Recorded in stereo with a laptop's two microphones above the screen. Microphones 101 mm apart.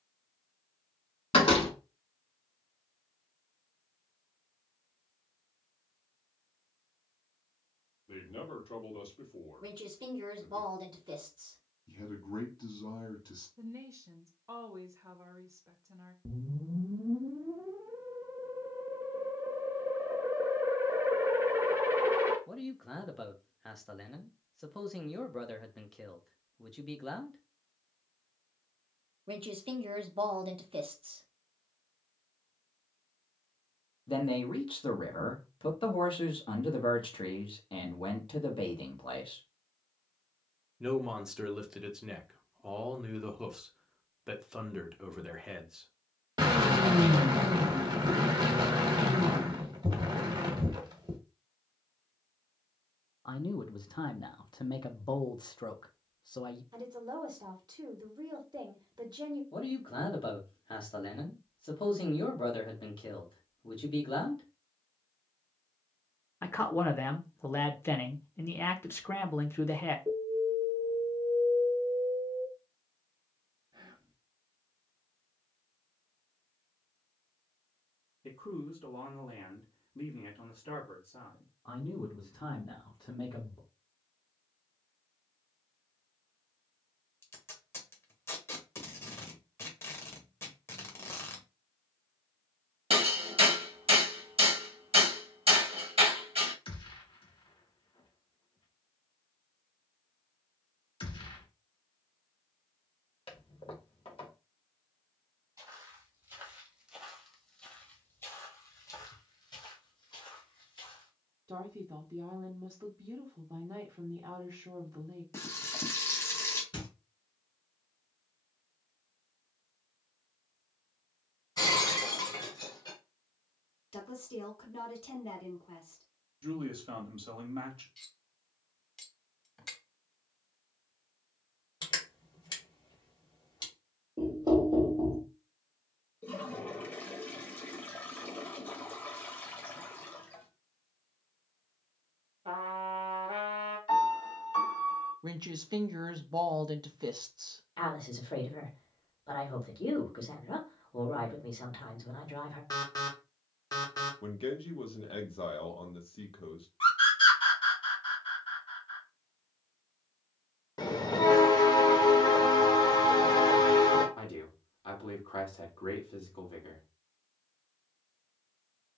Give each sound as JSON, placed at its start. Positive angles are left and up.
{"t": 1.3, "sound": "a door slam", "side_deg": 75, "distance_m": 1.5}
{"t": 8.1, "sound": "a man speaking", "side_deg": 75, "distance_m": 1.5}
{"t": 9.6, "sound": "a woman speaking", "side_deg": -50, "distance_m": 0.9}
{"t": 11.9, "sound": "a man speaking", "side_deg": 55, "distance_m": 2.0}
{"t": 13.6, "sound": "a woman speaking", "side_deg": -30, "distance_m": 0.7}
{"t": 16.2, "sound": "a whoosh", "side_deg": -30, "distance_m": 0.7}
{"t": 22.5, "sound": "a man speaking", "side_deg": 0, "distance_m": 0.7}
{"t": 29.3, "sound": "a woman speaking", "side_deg": -70, "distance_m": 0.7}
{"t": 34.1, "sound": "a man speaking", "side_deg": 60, "distance_m": 1.0}
{"t": 40.8, "sound": "a man speaking", "side_deg": -5, "distance_m": 0.8}
{"t": 46.4, "sound": "a drill", "side_deg": -50, "distance_m": 1.2}
{"t": 53.2, "sound": "a man speaking", "side_deg": 50, "distance_m": 0.5}
{"t": 56.7, "sound": "a woman speaking", "side_deg": -50, "distance_m": 1.0}
{"t": 59.5, "sound": "a man speaking", "side_deg": 60, "distance_m": 1.3}
{"t": 66.4, "sound": "a man speaking", "side_deg": 25, "distance_m": 0.5}
{"t": 70.1, "sound": "an alarm", "side_deg": -25, "distance_m": 1.4}
{"t": 73.7, "sound": "whispering", "side_deg": -45, "distance_m": 0.7}
{"t": 78.2, "sound": "a man speaking", "side_deg": 80, "distance_m": 1.6}
{"t": 81.7, "sound": "a man speaking", "side_deg": 50, "distance_m": 1.0}
{"t": 87.2, "sound": "tape being pulled", "side_deg": 25, "distance_m": 1.2}
{"t": 92.9, "sound": "hammering", "side_deg": -80, "distance_m": 1.0}
{"t": 96.7, "sound": "a gunshot", "side_deg": 65, "distance_m": 1.8}
{"t": 103.3, "sound": "a toilet flushing", "side_deg": 80, "distance_m": 1.1}
{"t": 105.6, "sound": "footsteps", "side_deg": -35, "distance_m": 1.5}
{"t": 111.5, "sound": "a woman speaking", "side_deg": -40, "distance_m": 0.9}
{"t": 115.3, "sound": "frying", "side_deg": 30, "distance_m": 1.2}
{"t": 116.7, "sound": "a squeak", "side_deg": 60, "distance_m": 1.4}
{"t": 121.6, "sound": "breaking glass", "side_deg": 45, "distance_m": 1.3}
{"t": 123.9, "sound": "a woman speaking", "side_deg": 80, "distance_m": 1.7}
{"t": 126.4, "sound": "a man speaking", "side_deg": -65, "distance_m": 1.1}
{"t": 128.0, "sound": "cutlery clinking", "side_deg": 5, "distance_m": 0.7}
{"t": 131.8, "sound": "crushing", "side_deg": 50, "distance_m": 1.4}
{"t": 134.2, "sound": "knocking", "side_deg": -45, "distance_m": 0.9}
{"t": 136.2, "sound": "a toilet flushing", "side_deg": 20, "distance_m": 1.0}
{"t": 142.4, "sound": "a trumpet", "side_deg": -85, "distance_m": 1.0}
{"t": 143.9, "sound": "a piano", "side_deg": 80, "distance_m": 1.9}
{"t": 145.2, "sound": "a woman speaking", "side_deg": -45, "distance_m": 0.6}
{"t": 147.8, "sound": "a woman speaking", "side_deg": 55, "distance_m": 1.7}
{"t": 152.7, "sound": "an alarm", "side_deg": 40, "distance_m": 1.0}
{"t": 154.2, "sound": "a man speaking", "side_deg": 70, "distance_m": 0.7}
{"t": 156.8, "sound": "a scream", "side_deg": 70, "distance_m": 2.0}
{"t": 160.8, "sound": "a bell", "side_deg": 45, "distance_m": 0.6}
{"t": 164.2, "sound": "a man speaking", "side_deg": 70, "distance_m": 1.6}